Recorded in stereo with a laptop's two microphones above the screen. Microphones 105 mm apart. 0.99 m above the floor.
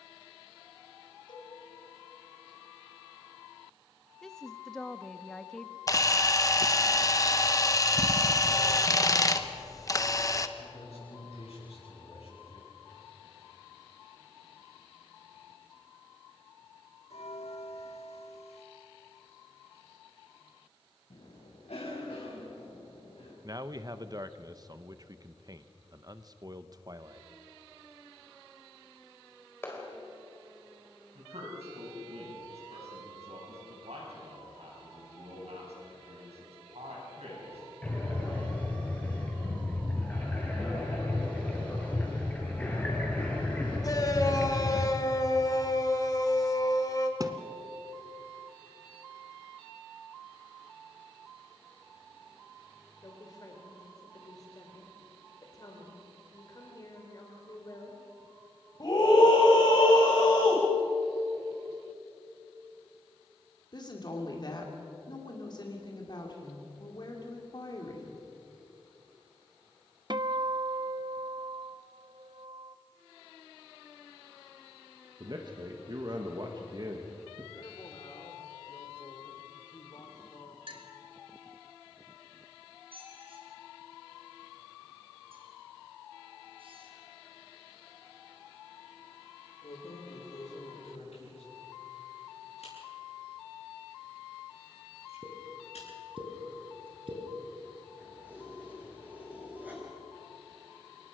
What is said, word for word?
This is the doll baby I gave. Because impatience to brush your teeth. Now we have a darkness on which we can paint an unspoiled twilight. The curse spoke at length, expressing himself as obliging after the girl asked to hear such high praise. Don't be frightened, said the beast gently. But tell me, can you come here of your own free will? It isn't only that. No one knows anything about him or where to inquire even. The next night, we were on the watch again. Careful now, young Bolton. The two boxes are... Open and close them with turn keys.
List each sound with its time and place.
1.3 s a cowbell: 50° left (ahead or behind), 2.5 m
4.2 s a woman speaking: 5° left (ahead or behind), 1.2 m
5.9 s a camera shutter: 35° left (ahead or behind), 0.9 m
10.6 s a man speaking: 85° left, 7.5 m
17.1 s a bell: 80° left, 1.5 m
21.1 s a cough: 85° left, 6 m
23.4 s a man speaking: 35° right (ahead or behind), 0.8 m
29.6 s a clap: 25° left (ahead or behind), 4 m
31.1 s a man speaking: 80° right, 8 m
37.8 s breathing: 15° left (ahead or behind), 6 m
43.8 s a shout: 35° left (ahead or behind), 3 m
47.2 s a thud: 35° right (ahead or behind), 1.7 m
53.0 s a woman speaking: 35° left (ahead or behind), 3.5 m
58.8 s a scream: 40° left (ahead or behind), 4.5 m
63.7 s a woman speaking: 45° left (ahead or behind), 2.5 m
70.1 s a guitar: 45° right (ahead or behind), 0.5 m
75.2 s a man speaking: 45° right (ahead or behind), 1.3 m
77.5 s a man speaking: 45° left (ahead or behind), 2.5 m
80.7 s a clink: 55° right (ahead or behind), 1.8 m
82.9 s a squeak: 60° right (ahead or behind), 4 m
89.6 s keys jangling: 85° left, 9 m
95.2 s a pop: 60° right (ahead or behind), 3 m
98.0 s keys jangling: 15° right (ahead or behind), 4 m